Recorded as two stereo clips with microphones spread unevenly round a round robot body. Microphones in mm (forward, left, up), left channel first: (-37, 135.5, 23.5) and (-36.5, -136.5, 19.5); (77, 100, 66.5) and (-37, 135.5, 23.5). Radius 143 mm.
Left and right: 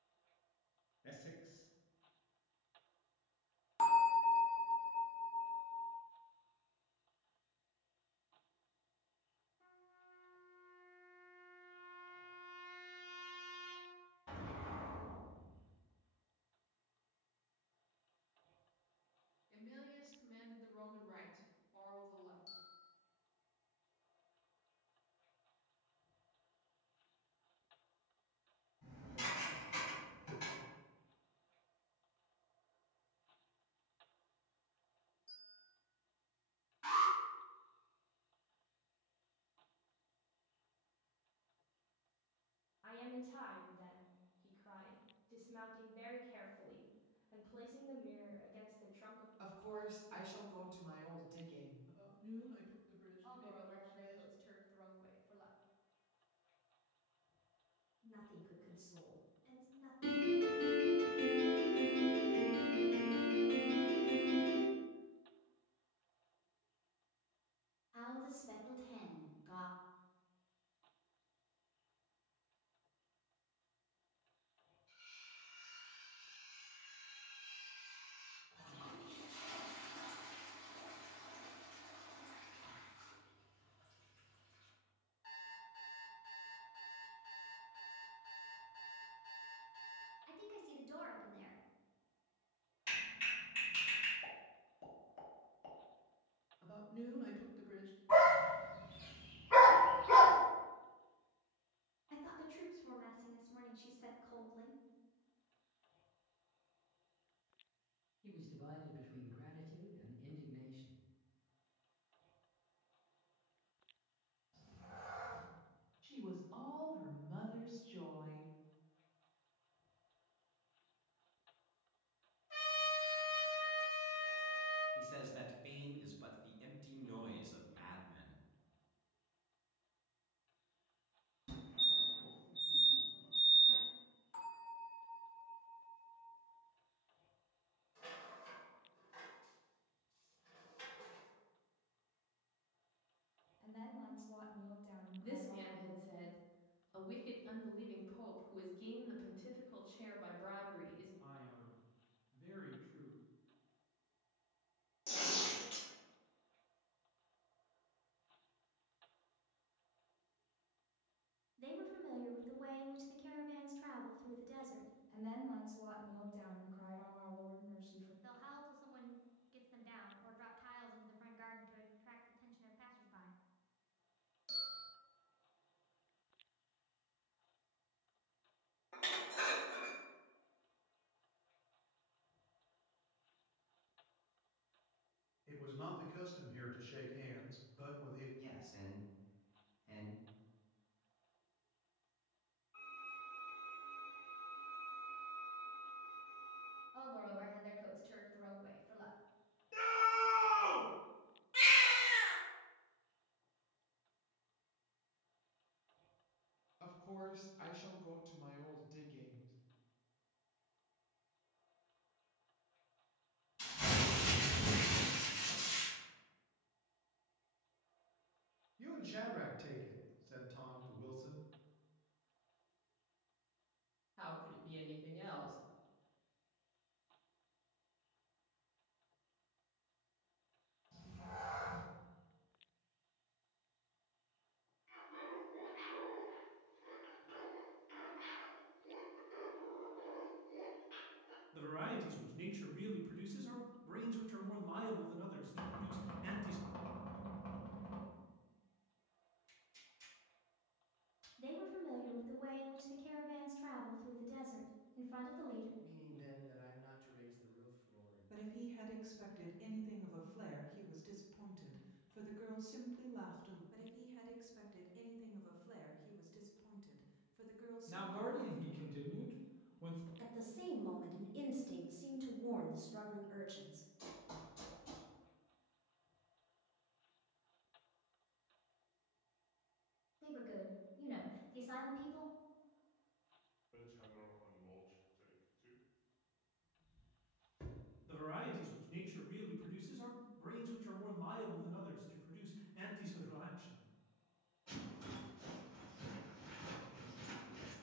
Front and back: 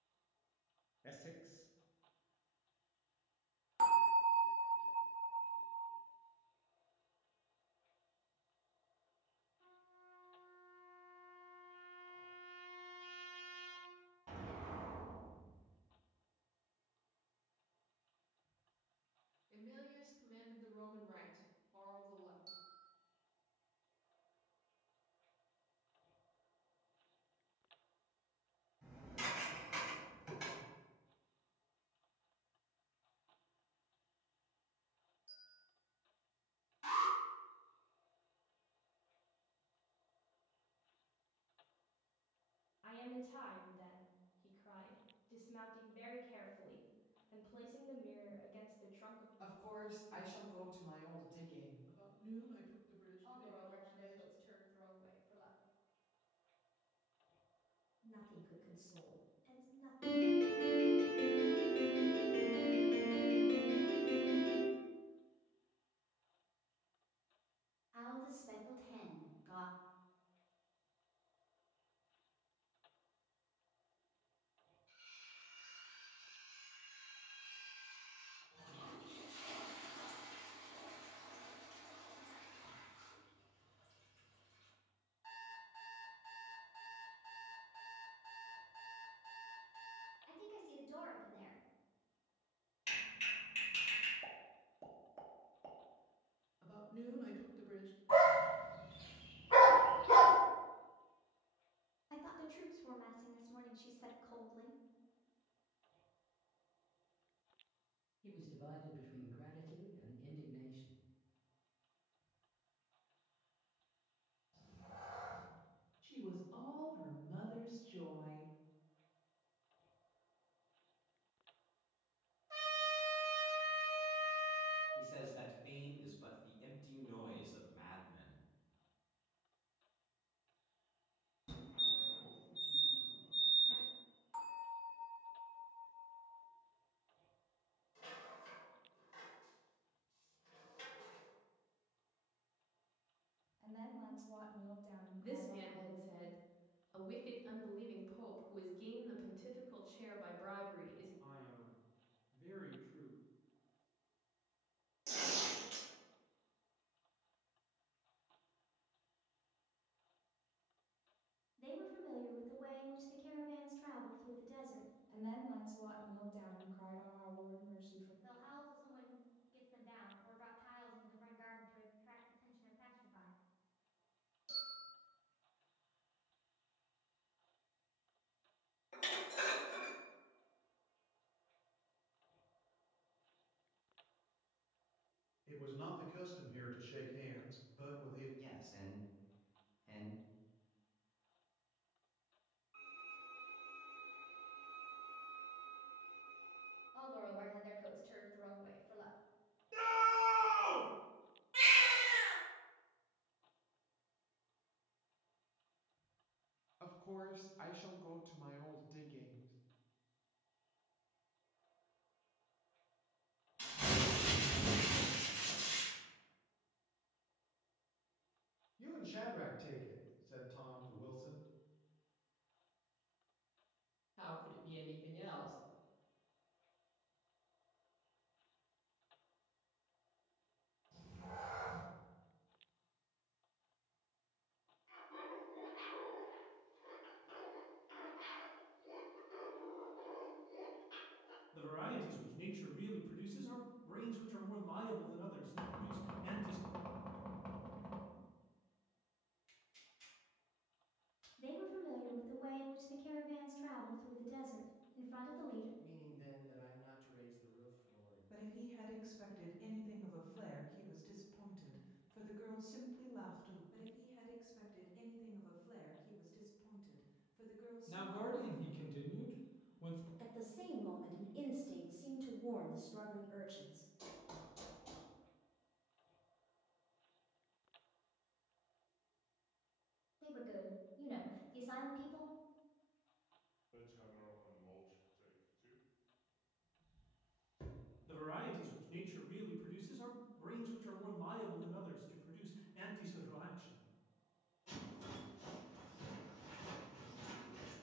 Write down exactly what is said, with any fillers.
Essex. Emilius commanded the Roman right, Varro the left. "I am entire, then," he cried, dismounting very carefully, and placing the mirror against the trunk of... Of course, I shall go to my old digging. About noon, I took the bridge to Alvaro Mercadillo's turned the wrong way for laughing. Nothing could console, and nothing... How the Speckled Hen got... I think I see the door open there. About noon, I took the bridge. I thought the troops were massing this morning, she said coldly. He was divided between gratitude and indignation. She was all her mother's joy. He says that fame is but the empty noise of madmen. And then Lancelot kneeled down and cried. This man had said, "A wicked, unbelieving pope who has gained the pontifical chair by bribery is..." Ion, very true. They were familiar with the way in which the caravans travel through the desert. And then Lancelot kneeled down and cried on our Lord mercy for... They'll howl till someone gets them down, or drop tiles into the front garden to attract the attention of passersby. It was not the custom here to shake hands, but with the... Yes, and... and... All Boromir had their coats turned the wrong way for laughing. No! Of course, I shall go to my old diggings. You and Shadrach take it, said Tom to Wilson. How could it be anything else? Then I wonder, I can tell my bitch whatever I want. The varieties which nature really produces are grains which are more liable than others and produce anti... They were familiar with the way in which the caravans travel through the desert. In front of the leader... Meaning, then, that I am not to raise the roof or... But if he had expected anything of a flare, he was disappointed, for the girl simply laughed a... But if he had expected anything of a flare, he was disappointed, for the girl simply... Now, Guardian, he continued, when... At the same moment, an instinct seemed to warn the struggling urchins. They were good. You know, the asylum people. Tenor on mulch, take two. The varieties which nature really produces are grains which are more liable than others to produce antisocial action.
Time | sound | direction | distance
1.0 | a man speaking | 65° left | 0.6 m
3.8 | a bell | 160° left | 0.5 m
9.6 | a trumpet | 155° left | 0.9 m
14.3 | an explosion | 140° left | 0.7 m
19.5 | a woman speaking | 135° left | 0.9 m
22.5 | a bell | 100° left | 0.6 m
28.8 | dishes clattering | 80° left | 1.4 m
35.3 | a bell | 175° left | 1.2 m
36.8 | an alarm | 5° left | 1.9 m
42.8 | a woman speaking | 15° left | 0.5 m
49.4 | a woman speaking | 90° right | 0.7 m
51.9 | a man speaking | 5° left | 1.3 m
53.2 | a woman speaking | straight behind | 1.0 m
58.0 | a woman speaking | 5° left | 1.5 m
60.0 | a piano | 85° left | 1.5 m
67.9 | a woman speaking | 150° left | 1.0 m
74.9 | cutlery clinking | 85° left | 1.0 m
78.5 | a toilet flushing | 10° left | 1.3 m
85.2 | an alarm clock | 45° left | 0.7 m
90.3 | a woman speaking | 55° right | 0.6 m
92.9 | a clap | 20° left | 1.2 m
94.2 | a pop | 95° left | 0.7 m
96.6 | a man speaking | 175° left | 0.6 m
98.1 | a dog barking | 5° left | 1.4 m
102.1 | a woman speaking | 55° left | 1.0 m
108.2 | a man speaking | straight ahead | 1.5 m
114.5 | a cat meowing | straight ahead | 1.1 m
116.0 | a woman speaking | 15° left | 1.4 m
122.5 | a trumpet | 90° left | 0.8 m
125.0 | a man speaking | 90° right | 0.6 m
131.5 | a fire alarm | 90° right | 1.6 m
134.3 | a bell | 90° left | 1.3 m
137.9 | a rattle | 5° left | 1.2 m
143.6 | a woman speaking | 155° left | 0.7 m
145.2 | a woman speaking | 140° left | 0.8 m
151.2 | a man speaking | 160° left | 1.3 m
155.1 | tearing paper | 160° left | 0.6 m
161.6 | a woman speaking | 125° right | 0.6 m
165.1 | a woman speaking | 35° left | 1.2 m
168.2 | a woman speaking | 105° right | 0.5 m
174.5 | a bell | 175° left | 0.6 m
178.9 | dishes clattering | 5° left | 0.7 m
185.5 | a man speaking | 10° left | 1.4 m
188.4 | a man speaking | 80° left | 0.9 m
192.7 | a violin | 25° left | 1.4 m
196.9 | a woman speaking | straight ahead | 1.1 m
199.7 | a scream | 150° left | 0.5 m
201.5 | a baby crying | 160° left | 0.9 m
206.8 | a woman speaking | 85° left | 0.5 m
213.6 | crumpling | 70° left | 1.5 m
218.8 | a man speaking | 75° right | 0.6 m
224.2 | a woman speaking | 10° left | 0.8 m
230.9 | a cat meowing | 150° left | 1.0 m
234.9 | laughter | 50° left | 1.1 m
241.5 | a man speaking | 80° right | 0.6 m
245.6 | knocking | 85° left | 0.6 m
249.5 | tearing paper | 155° right | 0.8 m
251.4 | a woman speaking | 25° right | 1.0 m
255.8 | a man speaking | 35° right | 0.8 m
258.3 | a woman speaking | 125° right | 0.6 m
263.7 | a woman speaking | 120° right | 0.6 m
267.9 | a man speaking | 20° right | 0.5 m
270.2 | a woman speaking | 130° right | 0.7 m
274.0 | running footsteps | 70° left | 1.3 m
280.2 | a woman speaking | 40° left | 1.3 m
283.7 | hammering | 5° left | 0.5 m
288.1 | a man speaking | 15° left | 1.2 m
294.7 | a rattle | 5° left | 1.4 m